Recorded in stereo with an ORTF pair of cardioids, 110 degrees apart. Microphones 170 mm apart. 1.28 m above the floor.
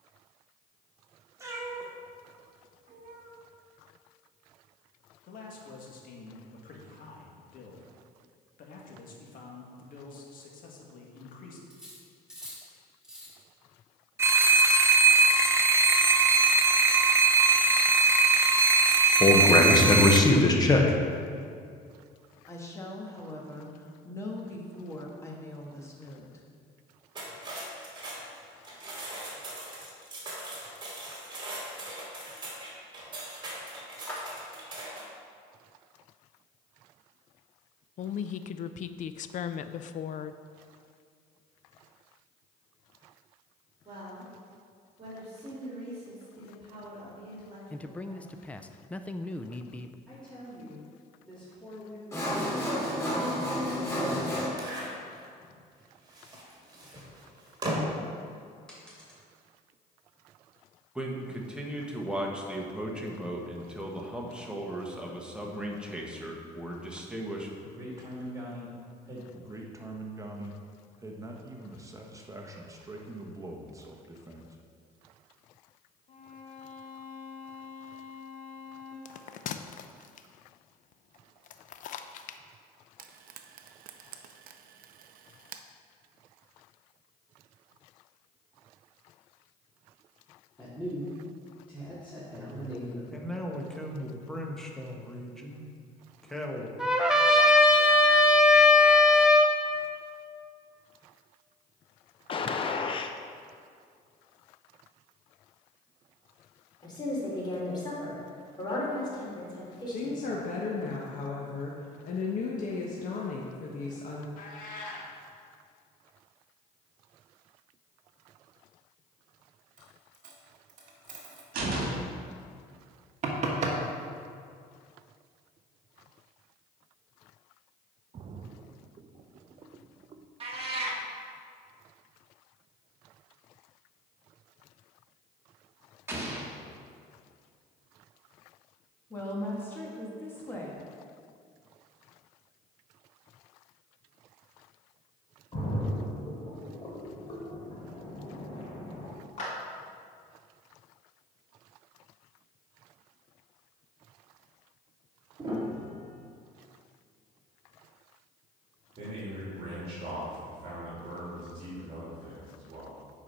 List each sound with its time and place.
1.4 s a cat meowing: 20° right, 1.9 m; by 3.4 s 75° right, 1.5 m
5.3 s a man speaking: 60° left, 1.9 m
11.7 s cutlery clinking: 5° right, 2.5 m
14.2 s a phone ringing: 15° right, 0.5 m
19.2 s a man speaking: 25° left, 1.3 m
22.5 s a woman speaking: 20° left, 1.7 m
27.1 s cutlery clinking: 30° right, 2.5 m
34.1 s a clap: 10° left, 3 m
38.0 s a woman speaking: 50° left, 0.5 m
43.9 s a woman speaking: 40° right, 3 m
47.7 s a man speaking: 10° left, 0.6 m
50.1 s a woman speaking: 5° left, 3 m
52.1 s sawing: 15° left, 3 m
54.6 s a zipper: 25° right, 2.5 m
58.7 s a dropped coin: 5° left, 2.5 m
61.0 s a man speaking: 5° right, 1.4 m
67.6 s a man speaking: 20° right, 3.5 m
69.3 s a man speaking: 20° right, 1.3 m
76.1 s a violin: 45° left, 1.6 m
79.0 s a bell: 55° left, 0.6 m
83.0 s frying: 65° right, 0.6 m
90.6 s a man speaking: 15° left, 3.5 m
93.1 s a man speaking: 5° left, 1.3 m
96.8 s a trumpet: 5° right, 0.9 m
102.3 s a gunshot: 35° left, 0.7 m
106.8 s a woman speaking: 25° left, 3.5 m
109.9 s a woman speaking: 55° left, 1.3 m
114.4 s a cat meowing: 65° left, 1.5 m
119.8 s a dropped coin: 55° right, 1.7 m
121.5 s a door slam: 65° right, 1.9 m
123.2 s knocking: 45° right, 1.4 m
128.1 s a splash: 40° right, 0.6 m
130.4 s a cat meowing: 40° right, 1.5 m
136.1 s an explosion: 15° right, 1.5 m
139.1 s a woman speaking: 15° left, 2.5 m
145.5 s a splash: 30° left, 3 m
149.4 s a clap: 50° left, 3 m
155.4 s a piano: 25° right, 1.9 m
159.0 s a man speaking: 35° right, 3 m